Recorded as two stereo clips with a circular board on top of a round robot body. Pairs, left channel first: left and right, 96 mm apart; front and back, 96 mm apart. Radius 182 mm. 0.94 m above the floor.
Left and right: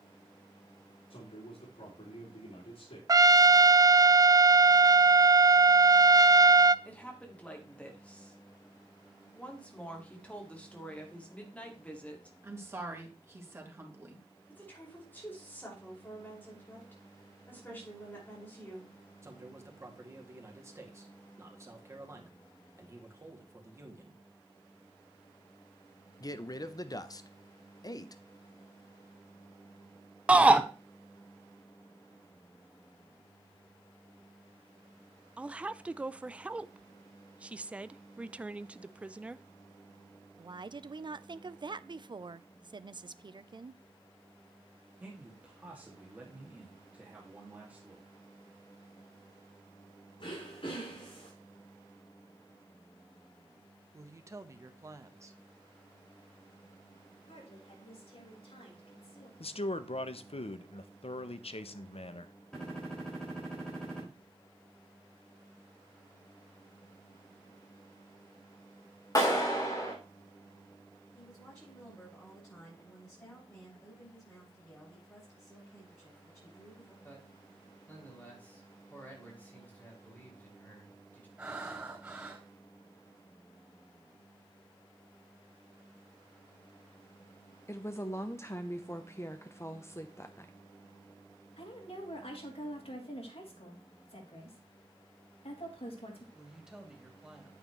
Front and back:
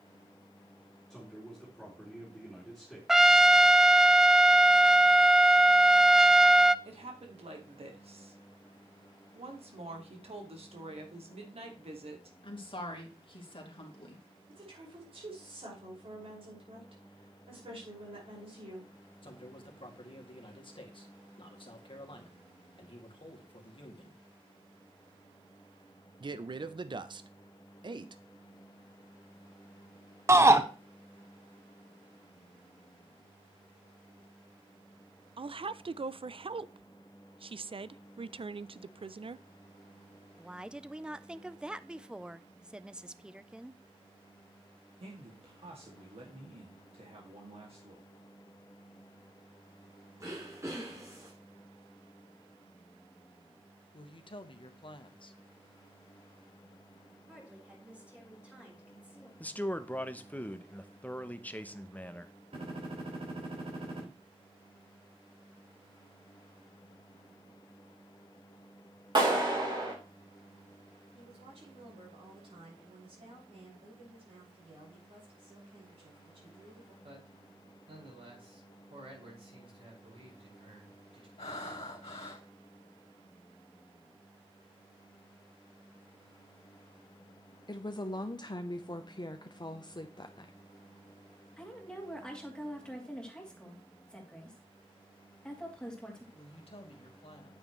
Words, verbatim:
Sumter was the property of the United States. It happened like this. Once more, he told the story of his midnight visit. I'm sorry, he said humbly. It's a trifle too subtle for a man's intellect, especially when that man is you. Sumter was the property of the United States, not of South Carolina, and he would hold it for the Union. Get rid of the dust. Eight. Ah! I'll have to go for help, she said, returning to the prisoner. Why did we not think of that before? Said Missus Peterkin. Can you possibly let me in to have one last look? Will you tell me your plans? Hardly had Miss Terry time to conceal. The steward brought his food in a thoroughly chastened manner. It was a long time before Pierre could fall asleep that night. I don't know where I shall go after I finish high school, said Grace. Ethel closed once. Will you tell me your plan?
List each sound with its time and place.
1.1 s a man speaking: 85° left, 4 m
3.1 s a trumpet: 95° right, 0.7 m
6.8 s a woman speaking: 165° left, 2 m
12.4 s a woman speaking: 30° right, 2.5 m
14.5 s a woman speaking: 160° left, 5.5 m
19.2 s a man speaking: 30° right, 2 m
26.2 s a man speaking: 140° left, 0.6 m
30.3 s a shout: 155° right, 1.0 m
35.4 s a woman speaking: 165° right, 0.6 m
40.4 s a woman speaking: 100° right, 0.7 m
45.0 s a man speaking: 165° right, 2 m
50.2 s throat clearing: 120° left, 0.7 m
53.9 s a woman speaking: 30° right, 1.2 m
57.3 s a woman speaking: 105° left, 4.5 m
59.4 s a man speaking: 75° left, 0.8 m
62.5 s a gunshot: 170° left, 6 m
69.2 s a clap: 145° left, 3.5 m
71.2 s a woman speaking: 170° left, 6.5 m
77.0 s a man speaking: 160° left, 6 m
81.4 s breathing: 15° right, 3 m
87.7 s a woman speaking: 30° left, 0.8 m
91.6 s a woman speaking: 80° left, 3 m
96.3 s a woman speaking: 10° right, 2.5 m